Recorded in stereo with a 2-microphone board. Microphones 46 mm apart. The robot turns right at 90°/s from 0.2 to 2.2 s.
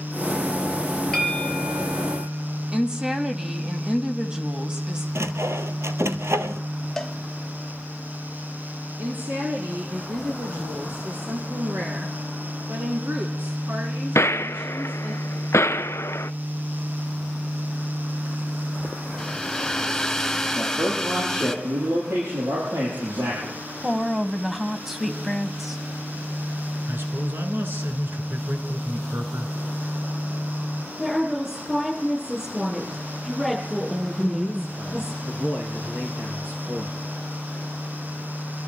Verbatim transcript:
Insanity in individuals is Insanity in individuals is something rare, but in groups, parties, nations, and the first last step knew the location of our plants exactly. Pour over the hot sweetbreads. I suppose I must, said Mister Pickwick, looking at Perker. There are those five misses for it. Dreadful old news. The boy had laid down his fork.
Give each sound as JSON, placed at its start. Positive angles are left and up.
{"t": 1.1, "sound": "a bell", "azimuth_deg": 170, "distance_m": 4.0}
{"t": 2.7, "sound": "a woman speaking", "side_deg": -15, "distance_m": 1.2}
{"t": 5.2, "sound": "sawing", "side_deg": -70, "distance_m": 0.8}
{"t": 7.0, "sound": "a cowbell", "side_deg": 5, "distance_m": 0.8}
{"t": 9.0, "sound": "a woman speaking", "side_deg": -45, "distance_m": 2.5}
{"t": 14.2, "sound": "a gunshot", "side_deg": 75, "distance_m": 0.6}
{"t": 19.2, "sound": "a hair dryer", "side_deg": 10, "distance_m": 1.0}
{"t": 20.6, "sound": "a man speaking", "side_deg": -80, "distance_m": 9.0}
{"t": 23.8, "sound": "a woman speaking", "side_deg": -5, "distance_m": 1.3}
{"t": 26.9, "sound": "a man speaking", "side_deg": -50, "distance_m": 3.0}
{"t": 31.0, "sound": "a woman speaking", "side_deg": -10, "distance_m": 8.0}
{"t": 34.2, "sound": "a man speaking", "side_deg": -45, "distance_m": 5.5}